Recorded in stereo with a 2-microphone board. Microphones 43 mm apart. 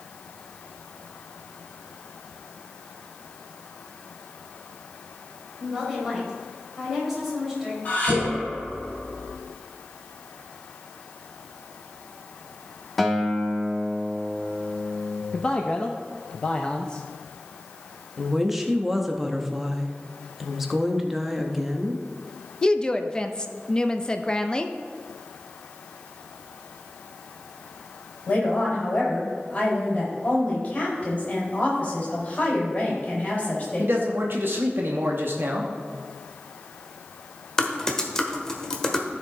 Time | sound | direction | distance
5.6 | a woman speaking | 5° right (ahead or behind) | 4 m
7.8 | dishes clattering | 35° left (ahead or behind) | 4 m
13.0 | a guitar | 5° left (ahead or behind) | 1.0 m
15.3 | a man speaking | 20° left (ahead or behind) | 0.6 m
18.2 | a woman speaking | 5° right (ahead or behind) | 1.0 m
22.6 | a woman speaking | 20° left (ahead or behind) | 0.5 m
28.3 | a woman speaking | 30° left (ahead or behind) | 4 m
33.8 | a man speaking | 60° right (ahead or behind) | 1.0 m
37.6 | typing on a keyboard | 15° left (ahead or behind) | 1.1 m